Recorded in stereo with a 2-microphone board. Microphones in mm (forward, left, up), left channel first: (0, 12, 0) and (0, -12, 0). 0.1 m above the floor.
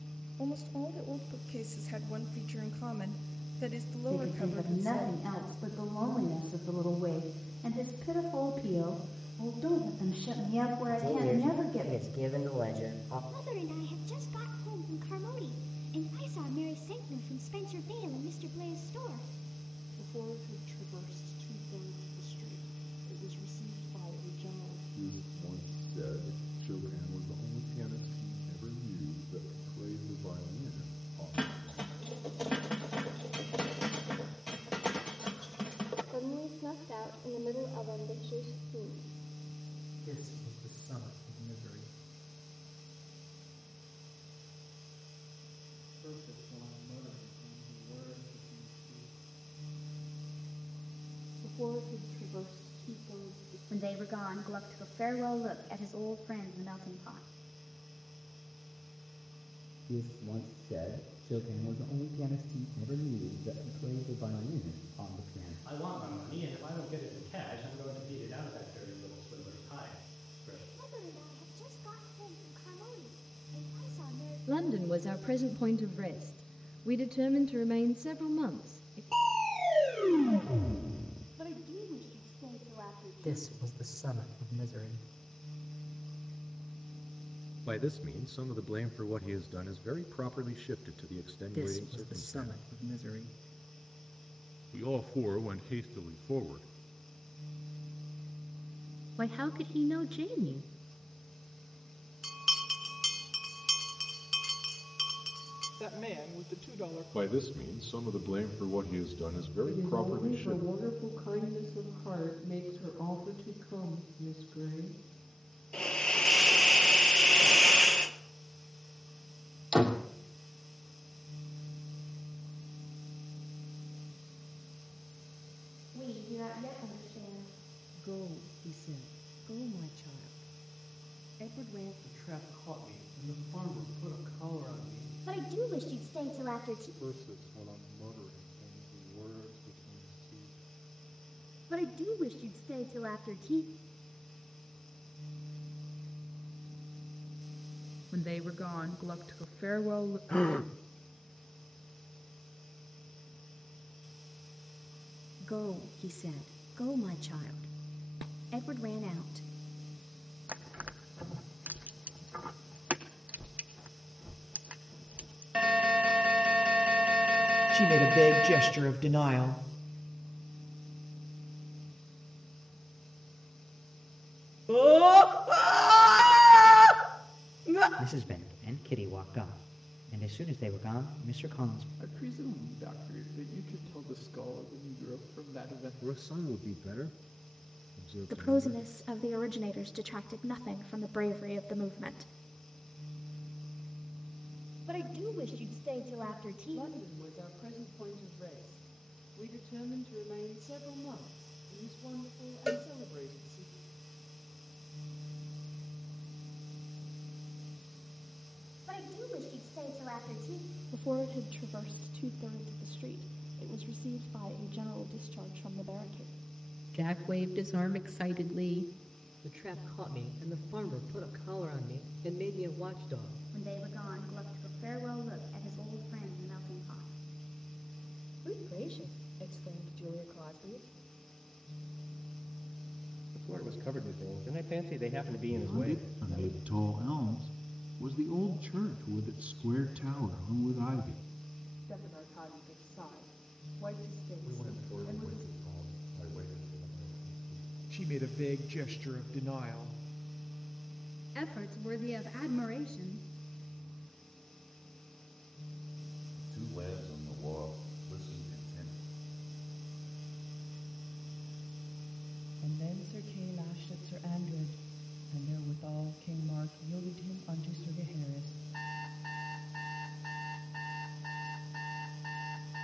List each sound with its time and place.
0.4 s a woman speaking: 5° right (ahead or behind), 1.7 m
4.1 s a woman speaking: 70° left (ahead or behind), 5.5 m
10.9 s a man speaking: centre (ahead or behind), 6 m
13.3 s a woman speaking: 20° left (ahead or behind), 2 m
20.0 s a woman speaking: 30° left (ahead or behind), 3 m
25.0 s a man speaking: 65° left (ahead or behind), 4 m
31.3 s dishes clattering: 45° left (ahead or behind), 1.7 m
36.1 s a woman speaking: 40° right (ahead or behind), 2.5 m
40.0 s a man speaking: 40° left (ahead or behind), 8.5 m
46.0 s a man speaking: 75° left (ahead or behind), 6 m
51.4 s a woman speaking: 40° left (ahead or behind), 3.5 m
53.7 s a woman speaking: 5° left (ahead or behind), 4.5 m
59.9 s a man speaking: 20° left (ahead or behind), 4.5 m
65.7 s a man speaking: 65° left (ahead or behind), 9.5 m
70.8 s a woman speaking: 10° left (ahead or behind), 5.5 m
74.5 s a woman speaking: 35° right (ahead or behind), 1.4 m
79.1 s crushing: 15° left (ahead or behind), 2 m
81.4 s a woman speaking: 65° right (ahead or behind), 2.5 m
83.2 s a man speaking: 15° right (ahead or behind), 4 m
87.7 s a man speaking: 20° left (ahead or behind), 1.3 m
91.5 s a man speaking: 20° right (ahead or behind), 1.6 m
94.7 s a man speaking: 5° left (ahead or behind), 1.1 m
99.2 s a woman speaking: 20° right (ahead or behind), 1.2 m
102.2 s a bell: 10° right (ahead or behind), 1.7 m
105.8 s a woman speaking: 45° right (ahead or behind), 2.5 m
107.1 s a man speaking: 60° left (ahead or behind), 2.5 m
109.7 s a woman speaking: 60° left (ahead or behind), 4.5 m
115.7 s a hiss: 45° left (ahead or behind), 1.3 m
119.7 s a door slam: 35° right (ahead or behind), 2.5 m
125.9 s a woman speaking: 20° left (ahead or behind), 8 m
128.0 s a woman speaking: 30° left (ahead or behind), 1.4 m
132.0 s a man speaking: 65° left (ahead or behind), 6 m
135.3 s a woman speaking: centre (ahead or behind), 4.5 m
137.0 s a man speaking: 45° right (ahead or behind), 2.5 m
141.7 s a woman speaking: 25° right (ahead or behind), 1.4 m
148.1 s a woman speaking: 10° left (ahead or behind), 1.2 m
150.3 s a gasp: 65° left (ahead or behind), 1.4 m
155.4 s a woman speaking: 25° left (ahead or behind), 1.2 m
160.5 s crushing: 75° right (ahead or behind), 1.1 m
165.5 s an alarm: 50° right (ahead or behind), 2.5 m
167.7 s a man speaking: 15° left (ahead or behind), 2.0 m
174.7 s a scream: 25° right (ahead or behind), 2.5 m
178.0 s a man speaking: centre (ahead or behind), 2 m
182.0 s a man speaking: 10° right (ahead or behind), 3.5 m
186.0 s a man speaking: 25° right (ahead or behind), 1.2 m
188.3 s a woman speaking: 5° left (ahead or behind), 1.6 m
194.9 s a woman speaking: 45° right (ahead or behind), 3 m
196.7 s a woman speaking: 55° left (ahead or behind), 4.5 m
202.7 s a cowbell: 25° right (ahead or behind), 0.6 m
208.9 s a woman speaking: centre (ahead or behind), 7.5 m
210.9 s a woman speaking: 60° right (ahead or behind), 2 m
216.9 s a woman speaking: 25° right (ahead or behind), 2 m
219.4 s a man speaking: 30° right (ahead or behind), 2 m
223.5 s a woman speaking: 5° right (ahead or behind), 5.5 m
228.4 s a woman speaking: 50° left (ahead or behind), 3 m
233.3 s a man speaking: 40° right (ahead or behind), 2.5 m
235.5 s a man speaking: 60° right (ahead or behind), 2.5 m
241.9 s a woman speaking: 70° left (ahead or behind), 5 m
244.4 s a man speaking: 75° left (ahead or behind), 9.5 m
247.9 s a man speaking: 25° left (ahead or behind), 2 m
251.3 s a woman speaking: 40° left (ahead or behind), 2 m
256.4 s a man speaking: 5° right (ahead or behind), 5 m
262.6 s a woman speaking: 40° right (ahead or behind), 2.0 m
268.7 s an alarm clock: 45° left (ahead or behind), 3 m